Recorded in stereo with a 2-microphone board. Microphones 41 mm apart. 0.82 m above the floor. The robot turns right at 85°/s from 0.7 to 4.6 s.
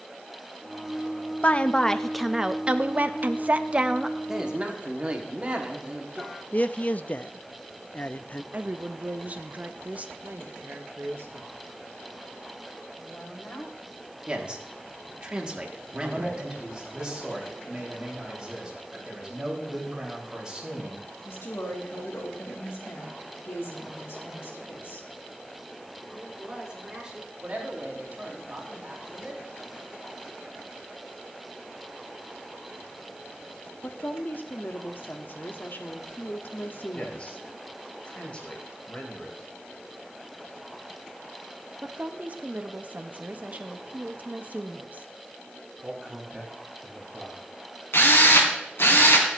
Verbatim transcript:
By and by he came out, and we went and sat down. There's nothing really the matter with him. If he is dead, added, and everyone rose and drank this prayer for his heart. Well now? Yes. Translate it. Render it. Entities of this sort may or may not exist, but there is no good ground for assuming. Mister Lorry held it open in his hand, gazing in his friend's face. It was magic. Whatever way they first got them back to it. But from these formidable senses, I shall appeal to my seniors. Yes. Translate. Render it. But from these formidable censors, I shall appeal to my seniors. All contact with the cloud.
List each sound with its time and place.
1.4 s a woman speaking: 115° left, 0.7 m; by 4.2 s 10° right, 0.7 m
4.3 s a man speaking: 5° right (ahead or behind), 1.9 m; by 6.3 s 30° right (ahead or behind), 1.9 m
6.5 s a man speaking: 40° left (ahead or behind), 0.5 m
8.5 s a woman speaking: 35° right (ahead or behind), 0.8 m
10.2 s a man speaking: 70° right (ahead or behind), 1.8 m
13.0 s a woman speaking: 40° left (ahead or behind), 5.5 m
14.3 s a man speaking: 25° right (ahead or behind), 2 m
15.9 s a man speaking: 15° right (ahead or behind), 5.5 m
21.2 s a woman speaking: 70° left (ahead or behind), 3.5 m
26.1 s a woman speaking: 15° right (ahead or behind), 7 m
27.4 s a man speaking: 30° right (ahead or behind), 4.5 m
33.8 s a woman speaking: 55° left (ahead or behind), 1.4 m
36.9 s a man speaking: 30° left (ahead or behind), 3.5 m
41.8 s a woman speaking: 40° right (ahead or behind), 1.1 m
45.8 s a man speaking: 15° right (ahead or behind), 4.5 m
47.9 s a drill: 80° left, 4 m